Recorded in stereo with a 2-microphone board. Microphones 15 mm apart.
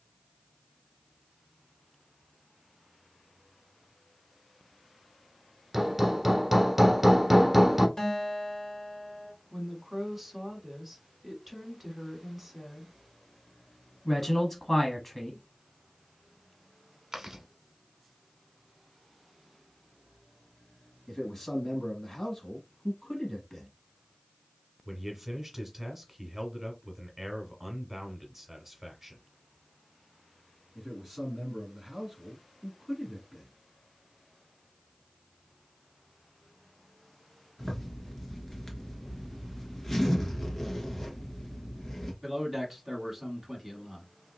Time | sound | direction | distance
5.7 | hammering | 20° right (ahead or behind) | 0.6 m
8.0 | a guitar | 50° left (ahead or behind) | 1.8 m
9.5 | a woman speaking | 15° right (ahead or behind) | 1.2 m
14.1 | a man speaking | 10° left (ahead or behind) | 1.1 m
17.1 | chewing | 35° right (ahead or behind) | 0.9 m
21.1 | a man speaking | 30° left (ahead or behind) | 1.7 m
24.9 | a man speaking | 20° right (ahead or behind) | 1.2 m
30.8 | a man speaking | 25° right (ahead or behind) | 2 m
37.6 | a zipper | 25° left (ahead or behind) | 1.4 m
42.2 | a man speaking | 15° right (ahead or behind) | 1.1 m